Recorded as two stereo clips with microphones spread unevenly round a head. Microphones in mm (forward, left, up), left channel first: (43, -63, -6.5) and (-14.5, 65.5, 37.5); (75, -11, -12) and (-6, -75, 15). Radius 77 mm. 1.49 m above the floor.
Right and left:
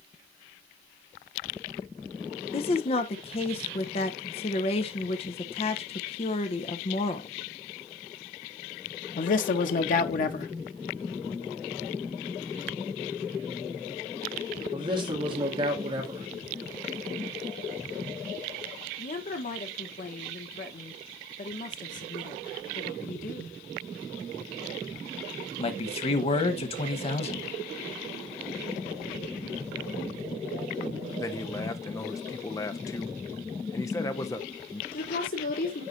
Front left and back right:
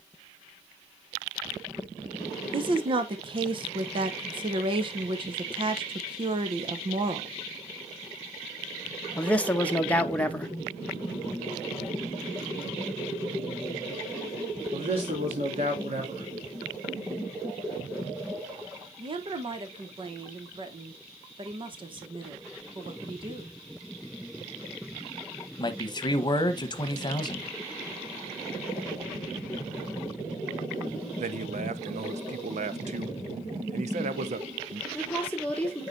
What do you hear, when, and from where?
2.5 s a woman speaking: 125° right, 0.7 m
9.2 s a man speaking: 40° right, 0.8 m
14.7 s a man speaking: 170° left, 2.5 m
19.0 s a woman speaking: 100° right, 1.7 m
25.6 s a man speaking: 15° right, 1.1 m
31.2 s a man speaking: 135° right, 0.8 m
34.9 s a woman speaking: 45° right, 3.5 m